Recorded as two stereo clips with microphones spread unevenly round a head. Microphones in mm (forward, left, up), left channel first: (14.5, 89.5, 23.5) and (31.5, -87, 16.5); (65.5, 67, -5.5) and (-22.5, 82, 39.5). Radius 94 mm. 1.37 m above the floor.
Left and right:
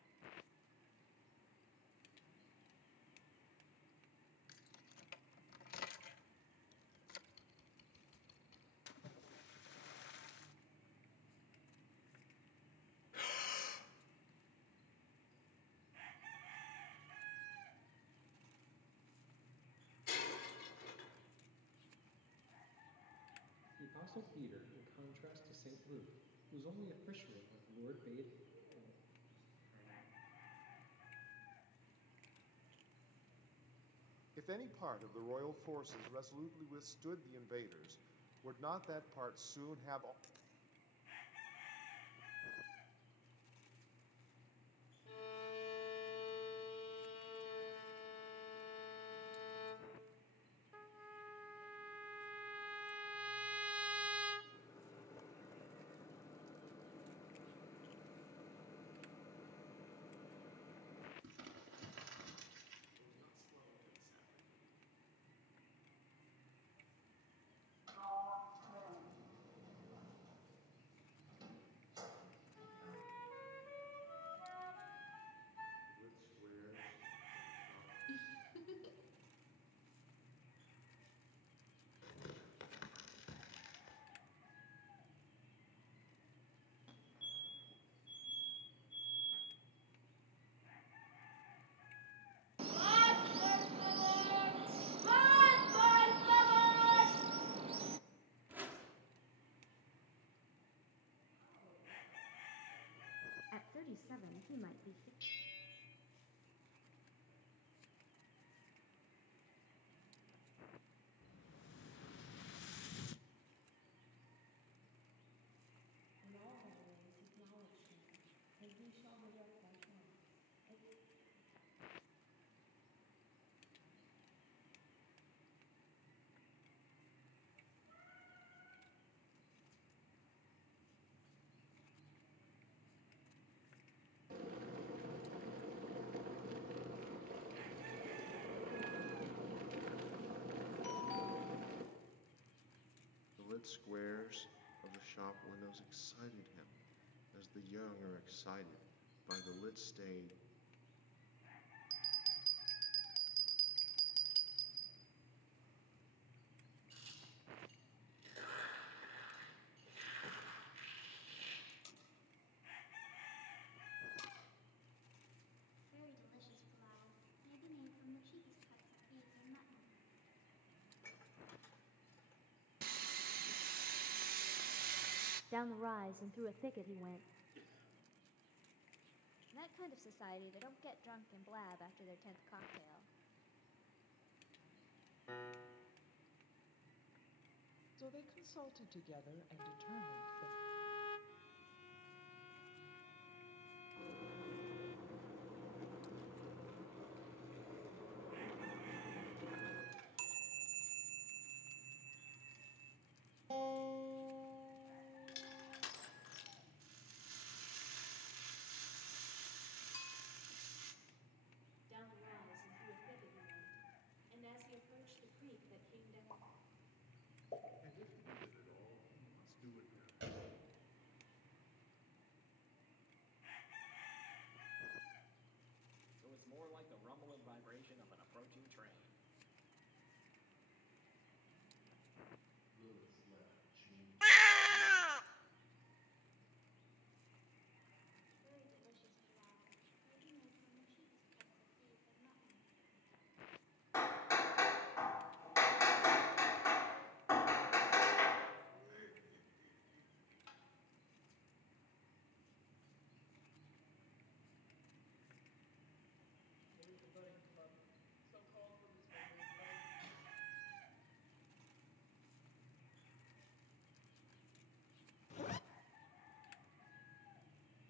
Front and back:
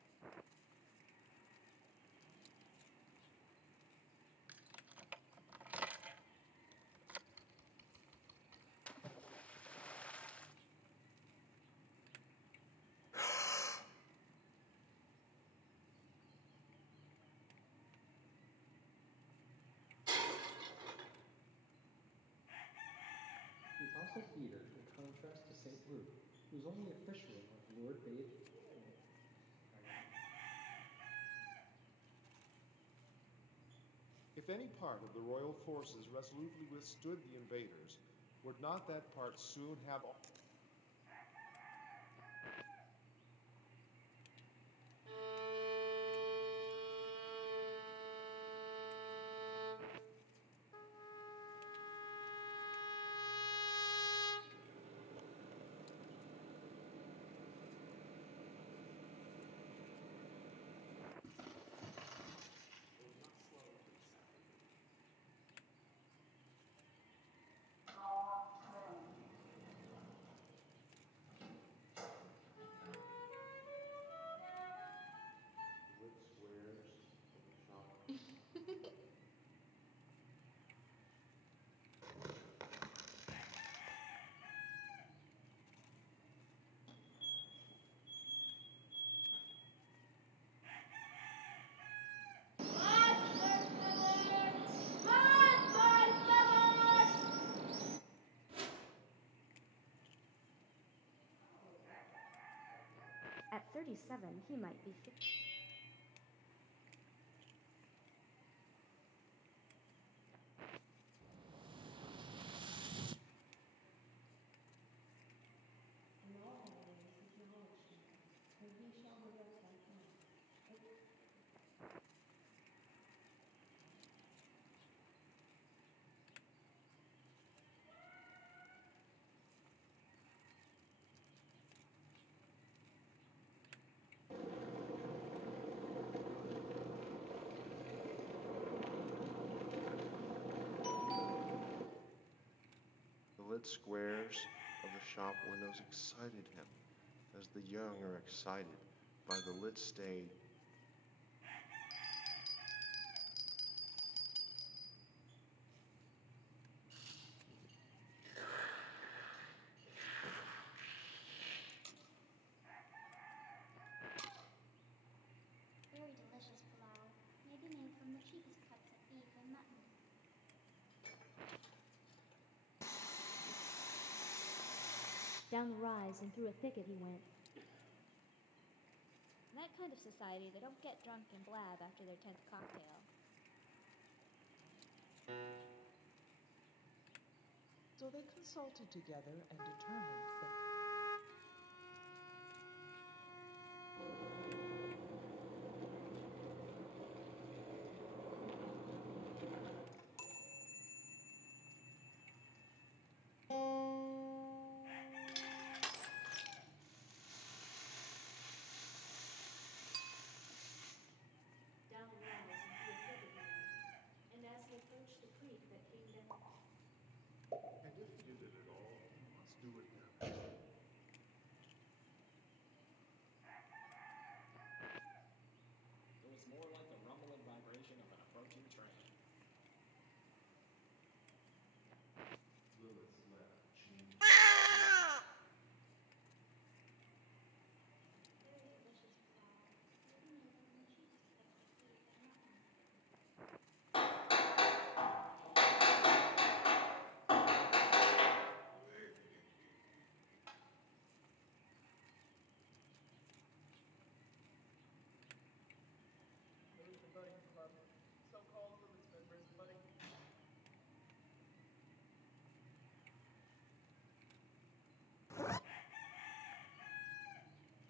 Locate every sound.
4.5 s keys jangling: 125° left, 0.6 m
7.3 s typing on a keyboard: 145° left, 2.0 m
8.9 s a splash: 65° left, 0.7 m
13.1 s breathing: 60° left, 1.2 m
20.1 s breaking glass: 140° left, 2.5 m
23.8 s a man speaking: 130° right, 1.9 m
28.5 s a man speaking: 115° right, 6 m
34.4 s a man speaking: 15° right, 0.9 m
40.2 s a finger snap: 170° right, 3 m
45.1 s a violin: 155° left, 1.8 m
50.7 s a trumpet: 5° right, 1.0 m
54.4 s a microwave: 170° left, 0.5 m
61.2 s crumpling: 115° right, 3 m
63.0 s a man speaking: 100° right, 4.5 m
67.9 s a sliding door: 150° right, 1.6 m
72.5 s a flute: 15° left, 7 m
75.9 s a man speaking: 105° right, 3.5 m
78.1 s a giggle: 85° left, 2 m
82.0 s tearing paper: 125° left, 2.5 m
86.9 s a fire alarm: straight ahead, 4.5 m
92.6 s a shout: 135° right, 0.6 m
98.5 s a whoosh: 165° right, 2.0 m
101.3 s a woman speaking: 50° right, 9.5 m
103.5 s a woman speaking: 75° left, 1.3 m
105.2 s a bell: 30° left, 5 m
111.2 s an explosion: 125° left, 0.5 m
116.2 s a woman speaking: 145° right, 8.5 m
120.8 s a cowbell: 85° right, 2.5 m
127.8 s singing: 100° right, 9 m
134.3 s boiling: 135° right, 2 m
140.8 s a doorbell: 20° left, 9 m
143.4 s a man speaking: 75° left, 1.4 m
149.3 s a clink: 80° left, 6.5 m
151.9 s a bell: 45° right, 1.6 m
156.9 s a crack: 145° right, 6 m
161.7 s tape being pulled: 155° left, 3 m
165.9 s a woman speaking: 120° left, 3.5 m
170.9 s dishes clattering: 20° left, 3 m
172.8 s sawing: 105° right, 0.6 m
175.5 s a woman speaking: 5° right, 0.6 m
177.6 s a cough: 130° right, 3 m
179.5 s a woman speaking: 25° left, 1.0 m
185.3 s a piano: 175° left, 1.0 m
188.0 s a woman speaking: 30° left, 1.3 m
189.6 s a trumpet: 35° left, 1.3 m
191.3 s a violin: 40° left, 1.4 m
194.0 s boiling: 160° right, 6 m
199.9 s a chime: 80° right, 0.9 m
203.5 s a guitar: 30° right, 3.5 m
205.2 s crushing: 90° left, 3 m
206.8 s frying: 105° right, 2 m
209.9 s a bell: 170° left, 1.0 m
211.9 s a woman speaking: 145° right, 4.5 m
216.3 s a pop: 155° left, 4 m
217.8 s a man speaking: 135° left, 5.5 m
220.2 s a door slam: 115° right, 6 m
226.2 s a man speaking: 5° right, 2.5 m
232.7 s a man speaking: 20° right, 8.5 m
234.2 s a baby crying: 175° right, 0.5 m
238.4 s a woman speaking: 175° right, 5.5 m
243.9 s hammering: 20° left, 2 m
248.7 s laughter: 155° right, 3 m
250.5 s tapping: 110° left, 3 m
256.8 s a woman speaking: 55° left, 6.5 m
260.0 s a clap: 25° right, 8.5 m
265.3 s a zipper: 45° left, 0.5 m